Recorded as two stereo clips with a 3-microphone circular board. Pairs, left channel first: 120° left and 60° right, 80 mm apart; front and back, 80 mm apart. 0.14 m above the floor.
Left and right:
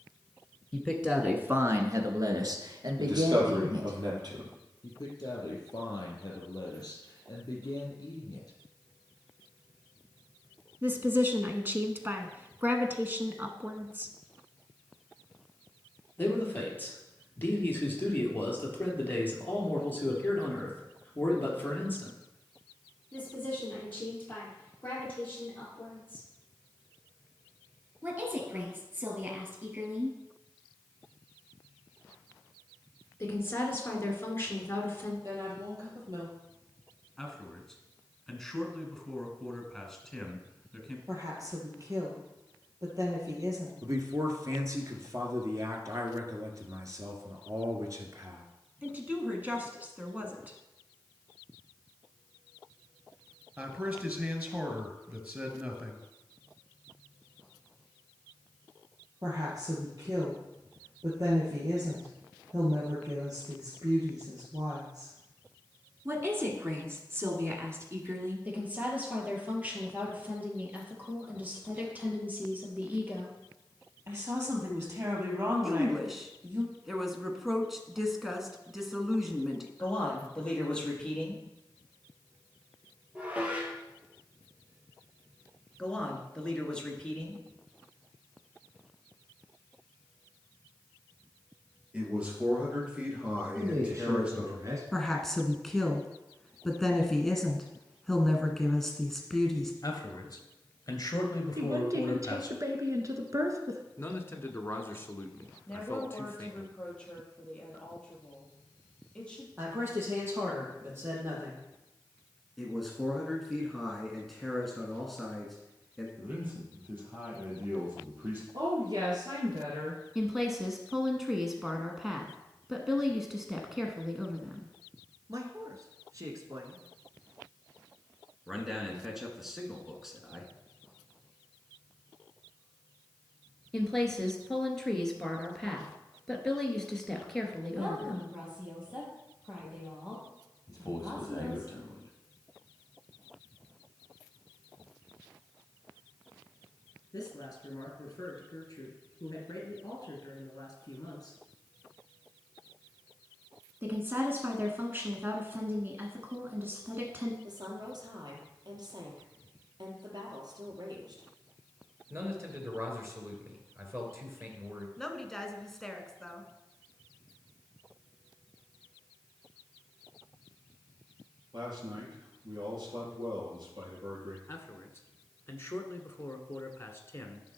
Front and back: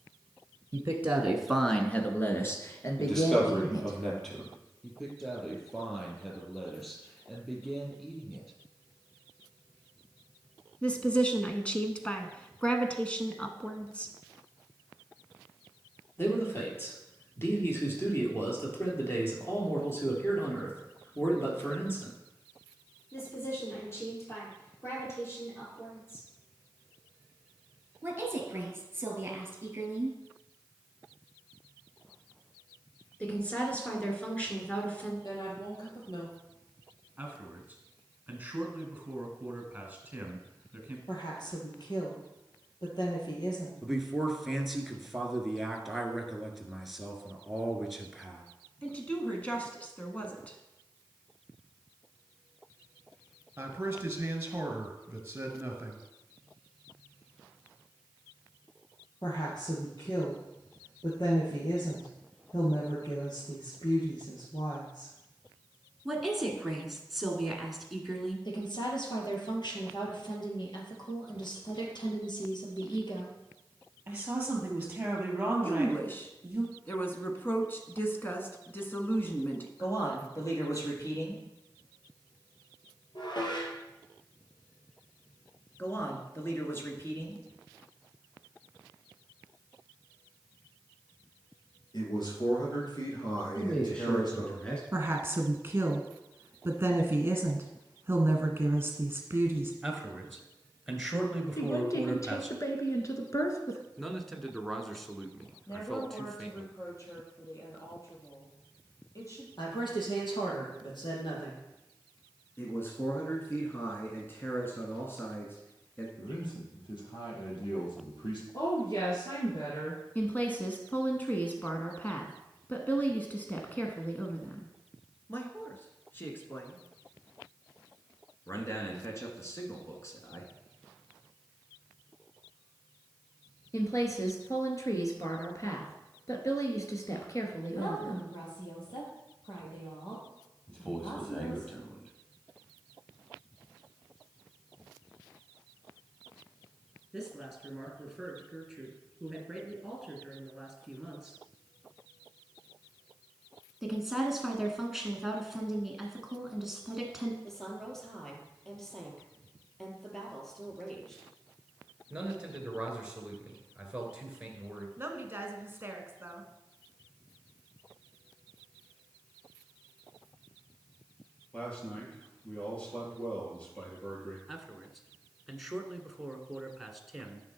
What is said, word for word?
He picked out a fine head of lettuce and began Discovery eating it. of Neptune. He picked out a fine head of lettuce and began eating it. This position I achieved by gravitation upwards. They were the Fates, deities whose duty it was to thread the days of all mortals who appeared on Earth, were it but for an instant. This position I achieved by gravitation upwards. What is it, Grace? Sylvia asked eagerly. They can satisfy their function without offense. Then I'd one cup of milk. Afterwards, and shortly before a quarter past ten, there came... Perhaps he'll be killed, but then if he isn't... But before fancy could father the act, I recollected myself and all which had passed. And to do her justice, there wasn't. I pressed his hands harder, but said nothing. Perhaps he'll be killed, but then if he isn't, he'll never give us these beauties as wives. What is it, Grace? Sylvia asked eagerly. They can satisfy their function without offending the ethical and aesthetic tendencies of the ego. I saw something was terribly wrong when English. I... You... There was reproach, disgust, disillusionment. Go on, the leader was repeating. Go on, the leader was repeating. It was four hundred feet high and terraced over. Perhaps he'll be killed, but then if he isn't, he'll never give us these beauties. Afterwards, and shortly before a quarter past, the baby into the birth with it. None attempted to rise or salute me. Never I felt too faint. To reproach her for the unalterable. It should. I pressed his hands harder, but said nothing. It was four hundred feet high and terraced on all sides. Vincent, with his high ideals of the priest. Oh yes, I'm better. In places, fallen trees barred our path, but Billy used to step carefully over them. My horse, she explained. Run down and fetch up the signal book, said I. In places, fallen trees barred our path, but Billy used to step carefully over them. Welcome, Graciosa, cried they all. His voice was anger-toned. This last remark referred to Gertrude, who had greatly altered during the last few months. They can satisfy their function without offending the ethical and aesthetic ten- The sun rose high and sank, and the battle still raged. None attempted to rise or salute me. I felt too faint and worried. Nobody dies of hysterics, though. Last night, we all slept well in spite of our great... Afterwards, and shortly before a quarter past ten,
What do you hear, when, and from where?
0.7 s a man speaking: 155° right, 1.3 m; by 3.9 s 35° right, 3 m
3.0 s a man speaking: 85° right, 3 m
4.8 s a man speaking: 85° left, 3.5 m
10.8 s a woman speaking: 55° right, 1.1 m
16.2 s a man speaking: 55° left, 3 m
23.1 s a woman speaking: 55° left, 5 m
28.0 s a woman speaking: 120° right, 2.5 m
33.2 s a woman speaking: 70° left, 2.5 m
35.2 s a woman speaking: 25° right, 4 m
37.2 s a man speaking: 165° right, 1.6 m
41.1 s a woman speaking: 15° right, 3 m
43.8 s a man speaking: 90° right, 1.8 m
48.8 s a woman speaking: 35° right, 1.6 m
53.6 s a man speaking: 125° right, 1.9 m
59.2 s a woman speaking: 25° right, 3 m
66.0 s a woman speaking: 90° right, 2.0 m
68.5 s a woman speaking: 5° left, 3 m
74.1 s a woman speaking: 110° right, 3 m
75.6 s a woman speaking: 25° left, 1.5 m
79.8 s a man speaking: 40° left, 3.5 m
83.2 s dishes clattering: 10° left, 2.0 m
85.8 s a man speaking: 45° left, 2 m
91.9 s a man speaking: 15° left, 3 m
93.5 s a man speaking: 70° right, 1.8 m
94.9 s a woman speaking: 160° right, 1.6 m
99.8 s a man speaking: 90° left, 1.8 m
101.6 s a woman speaking: 30° right, 1.7 m
104.0 s a man speaking: 85° left, 1.3 m
105.7 s a woman speaking: 45° left, 3.5 m
109.6 s a man speaking: straight ahead, 4 m
112.6 s a man speaking: 35° left, 1.4 m
116.2 s a man speaking: 5° left, 3.5 m
118.5 s a woman speaking: 40° right, 3 m
120.2 s a woman speaking: 20° left, 1.1 m
125.3 s a man speaking: 50° right, 1.7 m
128.5 s a man speaking: 25° left, 1.9 m
133.7 s a woman speaking: 35° left, 2.0 m
137.7 s a woman speaking: 15° left, 5 m
140.7 s a man speaking: 80° left, 3.5 m
147.1 s a woman speaking: 90° left, 2.5 m
153.8 s a woman speaking: 95° right, 1.3 m
157.4 s a woman speaking: 85° right, 3 m
162.1 s a man speaking: 105° right, 2.5 m
165.0 s a woman speaking: 160° right, 1.3 m
171.5 s a man speaking: 70° right, 3 m
174.5 s a man speaking: 90° left, 1.4 m